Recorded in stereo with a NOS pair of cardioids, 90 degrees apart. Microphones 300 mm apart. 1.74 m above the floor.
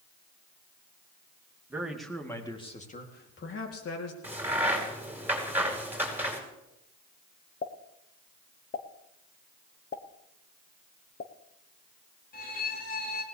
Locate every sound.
1.7 s a man speaking: 5° right, 3.5 m; by 4.1 s 60° left, 3.5 m
4.2 s a crack: 5° right, 5.5 m
7.6 s a pop: 35° left, 1.2 m
12.3 s a violin: 30° left, 3.5 m